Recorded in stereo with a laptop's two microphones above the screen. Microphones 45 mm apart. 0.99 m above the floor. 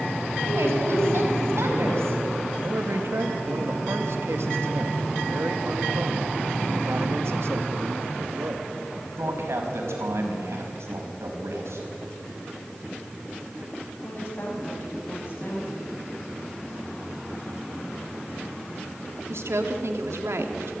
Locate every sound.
0.5 s a woman speaking: 70° right (ahead or behind), 5.5 m
2.6 s a man speaking: 70° right (ahead or behind), 1.9 m
9.2 s a man speaking: 75° right (ahead or behind), 5.5 m
14.0 s a woman speaking: 55° left (ahead or behind), 7.5 m
19.3 s a woman speaking: 75° right (ahead or behind), 2.5 m